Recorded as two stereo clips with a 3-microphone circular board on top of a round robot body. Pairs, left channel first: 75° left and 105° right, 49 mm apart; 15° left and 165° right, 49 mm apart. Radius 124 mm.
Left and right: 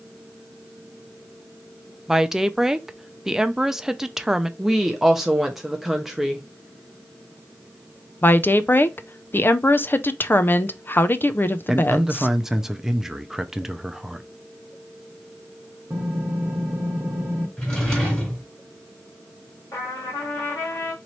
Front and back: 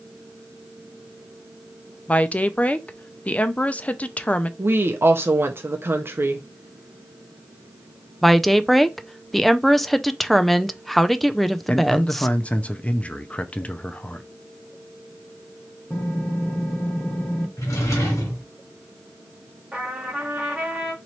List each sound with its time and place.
2.1 s a woman speaking: 30° right, 0.6 m
4.6 s a woman speaking: 175° left, 0.7 m
8.2 s a woman speaking: 100° left, 0.5 m
11.7 s a man speaking: 30° right, 0.7 m
15.9 s typing on a keyboard: 45° right, 0.9 m
17.6 s a drawer: 5° left, 1.6 m
19.7 s a trumpet: 115° left, 0.9 m